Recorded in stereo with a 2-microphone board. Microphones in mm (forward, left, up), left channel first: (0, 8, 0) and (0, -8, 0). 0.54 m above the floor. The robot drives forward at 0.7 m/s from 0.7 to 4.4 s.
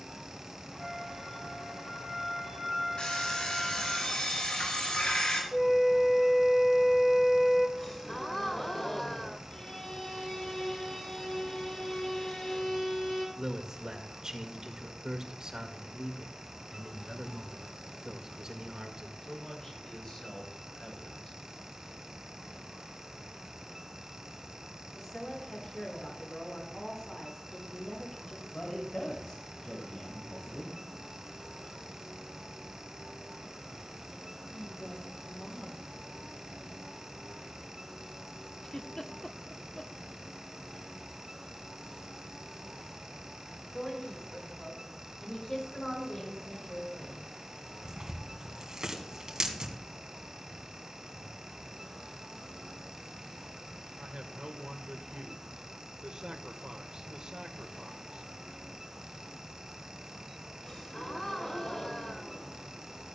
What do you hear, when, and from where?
0.8 s a flute: 10° right (ahead or behind), 3 m; by 4.0 s 5° right (ahead or behind), 5 m
3.0 s an alarm clock: 85° left, 4 m; by 5.4 s 70° left (ahead or behind), 4.5 m
5.5 s a flute: centre (ahead or behind), 1.9 m
7.8 s a gasp: 20° left (ahead or behind), 0.7 m
9.5 s a violin: 50° left (ahead or behind), 5 m
13.4 s a man speaking: 45° right (ahead or behind), 1.9 m
19.2 s a man speaking: 45° left (ahead or behind), 3 m
24.9 s a woman speaking: 45° left (ahead or behind), 7 m
28.5 s a man speaking: 70° left (ahead or behind), 2.5 m
34.5 s a woman speaking: 40° left (ahead or behind), 3 m
38.6 s a giggle: 35° left (ahead or behind), 1.1 m
43.7 s a woman speaking: 45° left (ahead or behind), 4 m
47.9 s tearing paper: 45° right (ahead or behind), 2.5 m
54.0 s a man speaking: 60° right (ahead or behind), 1.7 m
60.6 s a gasp: 35° left (ahead or behind), 1.6 m